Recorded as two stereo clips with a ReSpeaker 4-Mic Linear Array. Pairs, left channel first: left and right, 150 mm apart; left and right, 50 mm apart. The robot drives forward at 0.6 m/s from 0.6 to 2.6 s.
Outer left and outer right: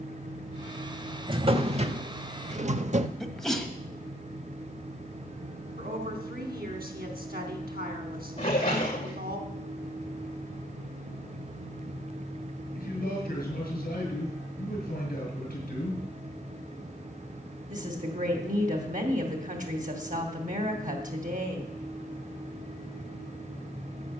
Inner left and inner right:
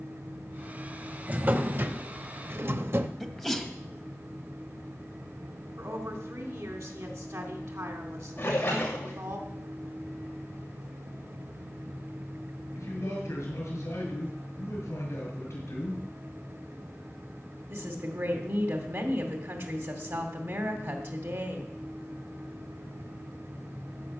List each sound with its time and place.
1.3 s a drawer: 30° right (ahead or behind), 1.0 m; by 3.1 s 45° right (ahead or behind), 0.7 m
3.2 s a sneeze: centre (ahead or behind), 1.7 m
5.8 s a woman speaking: 70° right (ahead or behind), 2.5 m
8.4 s a splash: 35° left (ahead or behind), 7 m
12.7 s a man speaking: 65° left (ahead or behind), 7 m
17.7 s a woman speaking: 55° right (ahead or behind), 2.5 m